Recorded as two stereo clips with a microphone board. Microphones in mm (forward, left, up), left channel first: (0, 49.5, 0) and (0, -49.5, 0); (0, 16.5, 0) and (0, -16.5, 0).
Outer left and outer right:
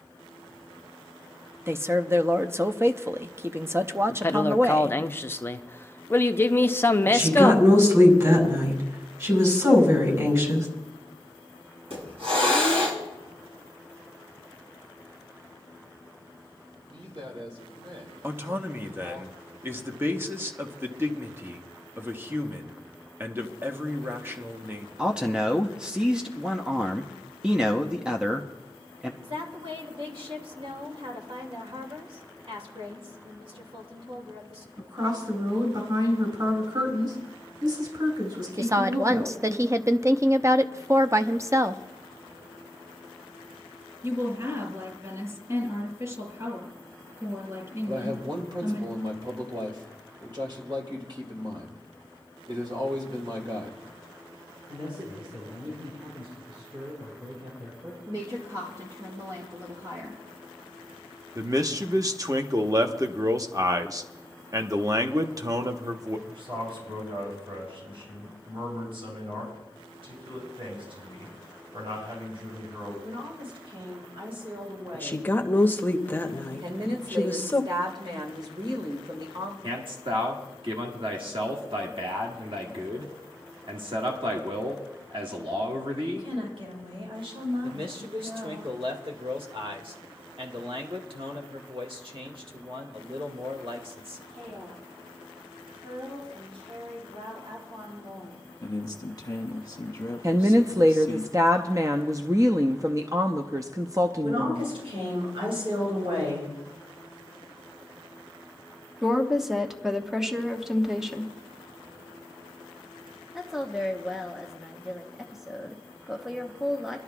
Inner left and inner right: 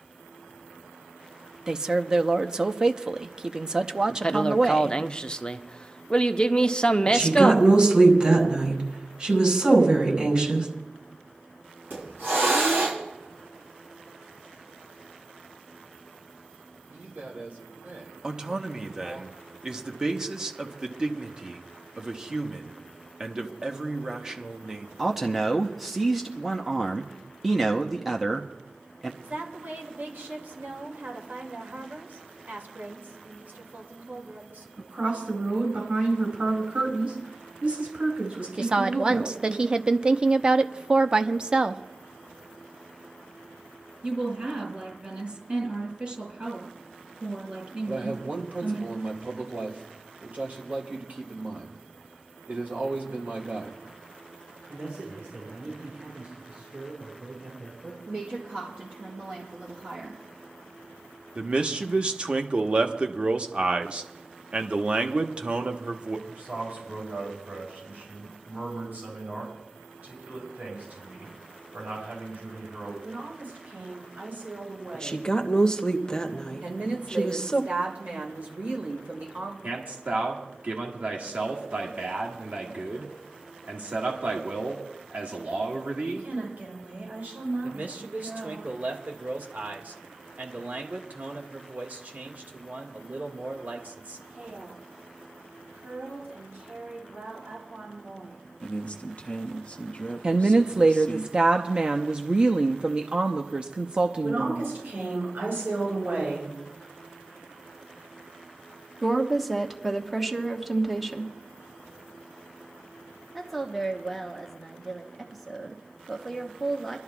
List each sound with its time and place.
1.7 s a man speaking: 25° right (ahead or behind), 0.5 m
4.1 s a man speaking: 25° left (ahead or behind), 0.6 m
7.1 s a woman speaking: 35° right (ahead or behind), 5 m
11.9 s a hiss: 80° right, 7.5 m
16.9 s a man speaking: 65° right (ahead or behind), 3.5 m
18.2 s a man speaking: 25° right (ahead or behind), 1.1 m
25.0 s a man speaking: 10° right (ahead or behind), 0.7 m
29.2 s a woman speaking: 70° right (ahead or behind), 2.5 m
34.8 s a woman speaking: 45° right (ahead or behind), 4.5 m
38.6 s a woman speaking: 30° right (ahead or behind), 0.5 m
44.0 s a woman speaking: 30° right (ahead or behind), 6 m
47.9 s a man speaking: 55° right (ahead or behind), 3.5 m
54.7 s a man speaking: 65° right (ahead or behind), 4 m
58.1 s a woman speaking: 45° right (ahead or behind), 1.5 m
61.4 s a man speaking: 35° right (ahead or behind), 0.9 m
66.3 s a man speaking: 65° right (ahead or behind), 8.5 m
73.0 s a woman speaking: 65° right (ahead or behind), 9 m
74.9 s a woman speaking: 20° left (ahead or behind), 0.9 m
76.6 s a woman speaking: 50° right (ahead or behind), 3.5 m
79.6 s a man speaking: 55° right (ahead or behind), 1.5 m
86.0 s a woman speaking: 60° right (ahead or behind), 7 m
87.6 s a man speaking: 60° right (ahead or behind), 1.8 m
94.3 s a woman speaking: 80° right, 5 m
98.6 s a man speaking: 35° left (ahead or behind), 1.2 m
100.2 s a woman speaking: 35° right (ahead or behind), 0.5 m
104.2 s a woman speaking: 70° right (ahead or behind), 8 m
109.0 s a woman speaking: 5° right (ahead or behind), 1.2 m
113.3 s a woman speaking: 5° right (ahead or behind), 0.8 m